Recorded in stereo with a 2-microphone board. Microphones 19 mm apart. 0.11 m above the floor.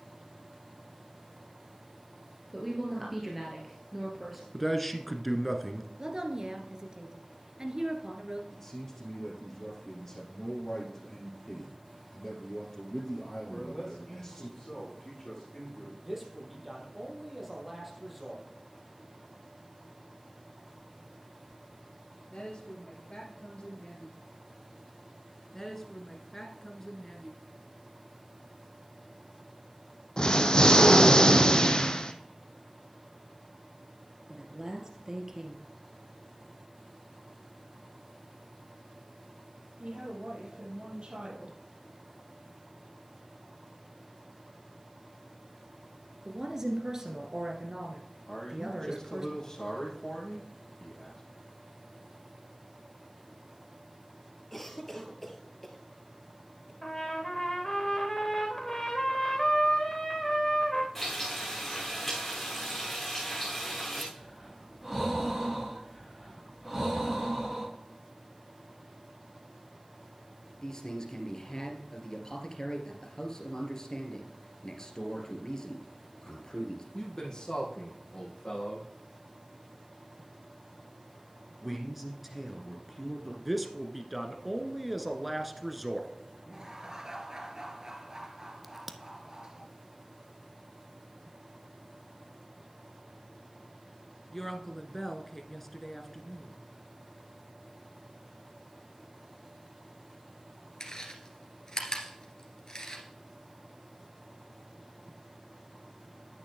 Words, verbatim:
But we will not be dramatic, nor personal. But as she could do nothing, La Damière hesitated, and hereupon wrote, It seems to me that these ruffians have no right to any pity, and that we ought to rid the island of their nests. Himself teach us inward. This will be done only as a last resort. That is where my fat comes in handy. That is where my fat comes in handy. And at last they came. He had a wife and one child. The one is impersonal or economic. Are the you other just is personal. A little sorry for me? He asked. These things can be had of the apothecary at the House of Understanding, next door to Reason, on Prudence. You've been sulking, old fellow. Wings and tail were pure bliss. This will be done only as a last resort. Your uncle and Belle came yesterday afternoon.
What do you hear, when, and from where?
2.5 s a woman speaking: 5° right (ahead or behind), 2 m
4.5 s a man speaking: 5° left (ahead or behind), 1.1 m
6.0 s a woman speaking: 40° right (ahead or behind), 1.9 m
8.5 s a man speaking: 30° left (ahead or behind), 2 m
13.5 s a man speaking: 25° left (ahead or behind), 6 m
16.1 s a man speaking: 5° right (ahead or behind), 3.5 m
22.3 s a woman speaking: 55° left (ahead or behind), 2.5 m
25.5 s a woman speaking: 15° left (ahead or behind), 1.2 m
30.2 s an explosion: 45° left (ahead or behind), 1.0 m
34.3 s a woman speaking: 30° right (ahead or behind), 2.5 m
39.8 s a woman speaking: 60° right (ahead or behind), 3.5 m
46.2 s a woman speaking: 30° right (ahead or behind), 1.7 m
48.3 s a man speaking: 35° left (ahead or behind), 2.5 m
54.5 s a cough: 10° left (ahead or behind), 2.5 m
56.8 s a trumpet: 20° left (ahead or behind), 2.5 m
61.0 s frying: 5° left (ahead or behind), 5 m
64.2 s breathing: 15° right (ahead or behind), 5.5 m
70.6 s a man speaking: 30° left (ahead or behind), 2.5 m
76.9 s a man speaking: 35° left (ahead or behind), 4 m
81.6 s a man speaking: 5° right (ahead or behind), 1.6 m
83.5 s a man speaking: 5° right (ahead or behind), 1.2 m
86.5 s laughter: 30° right (ahead or behind), 2 m
88.6 s a crack: 5° right (ahead or behind), 0.7 m
94.3 s a woman speaking: 10° left (ahead or behind), 1.1 m
100.8 s chewing: 35° left (ahead or behind), 2 m